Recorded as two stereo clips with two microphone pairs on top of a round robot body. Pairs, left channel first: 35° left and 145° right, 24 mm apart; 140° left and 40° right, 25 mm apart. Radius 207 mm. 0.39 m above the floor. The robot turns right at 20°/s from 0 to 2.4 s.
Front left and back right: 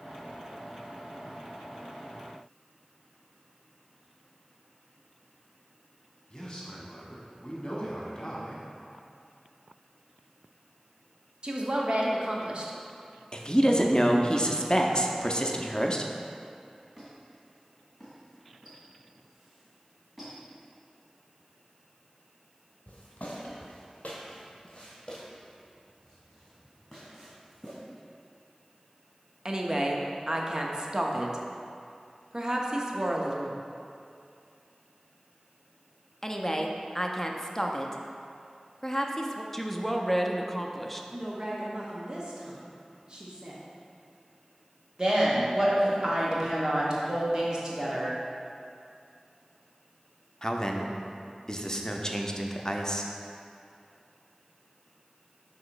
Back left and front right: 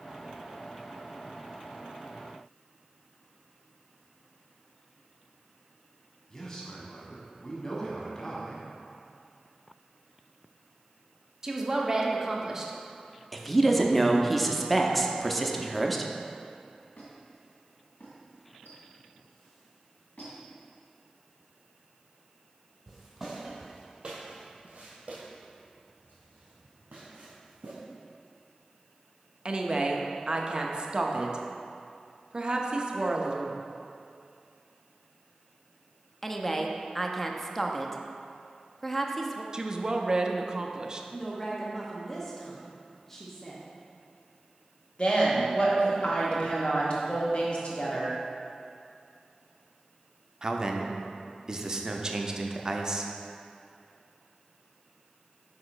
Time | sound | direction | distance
6.3 | a man speaking | 75° left | 2 m
11.4 | a woman speaking | 105° right | 1.2 m
13.3 | a woman speaking | 50° left | 0.9 m
17.0 | a squeak | 130° left | 2 m
22.9 | footsteps | 50° left | 0.9 m
29.4 | a woman speaking | 85° right | 1.0 m
36.2 | a woman speaking | 65° left | 0.9 m
39.5 | a woman speaking | 25° right | 0.8 m
41.1 | a woman speaking | 155° right | 1.3 m
45.0 | a woman speaking | 160° left | 1.8 m
50.4 | a man speaking | 5° left | 0.9 m